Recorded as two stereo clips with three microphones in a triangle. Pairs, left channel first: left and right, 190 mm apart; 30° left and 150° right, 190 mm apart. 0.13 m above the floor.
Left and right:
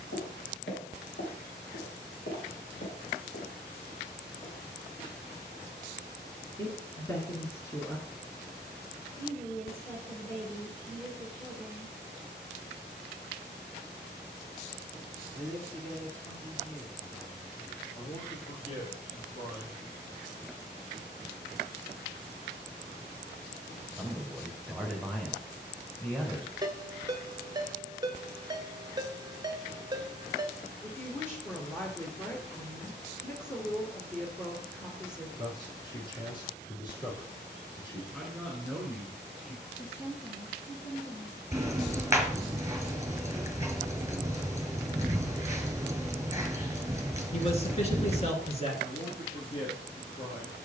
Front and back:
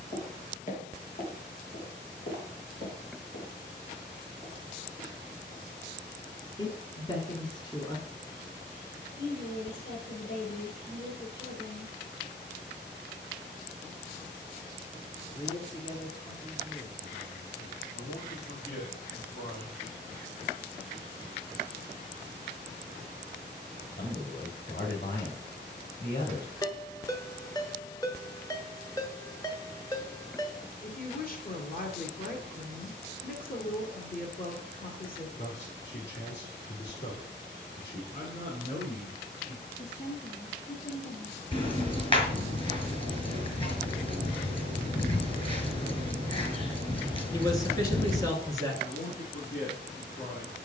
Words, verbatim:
Becky and Stuart. Usually the stuff for the babies, and these are children. We live together fucking here. I want you to forgive and cry. Some of the boys started buying the others. If you wish for a lively bridegroom, mix a little of the above composition. Thus she chanced to discover that she did not know you. She December two thousand. He was sufficiently self-possessed. I want to forget, he cried.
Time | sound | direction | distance
0.1 | footsteps | 80° left | 4 m
6.6 | a woman speaking | 40° left | 1.2 m
9.2 | a woman speaking | 15° left | 3.5 m
15.3 | a man speaking | 30° left | 1.1 m
17.9 | a man speaking | 40° left | 4 m
24.0 | a man speaking | 10° left | 3.5 m
26.6 | a ringtone | 35° right | 0.8 m
30.8 | a woman speaking | 15° left | 2 m
35.4 | a man speaking | 25° left | 3.5 m
38.1 | a man speaking | 5° left | 2.0 m
39.8 | a woman speaking | 60° left | 2.5 m
41.5 | ticking | 20° right | 1.6 m
47.3 | a man speaking | 85° left | 1.7 m
48.8 | a man speaking | 40° left | 2 m